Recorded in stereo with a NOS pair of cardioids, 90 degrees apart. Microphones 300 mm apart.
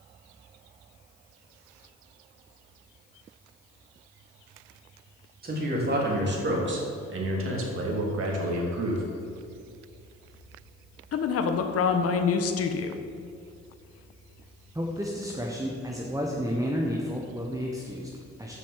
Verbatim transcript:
Center your thought on your strokes, and your tennis play will gradually improve. I'm gonna have a look around my new studio. Hope this discretion, as it was in a manner needful, will be excused.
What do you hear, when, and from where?
5.4 s a man speaking: 30° right, 3 m; by 9.1 s 70° right, 2 m
11.1 s a woman speaking: 55° left, 1.3 m
14.8 s a man speaking: 10° right, 1.2 m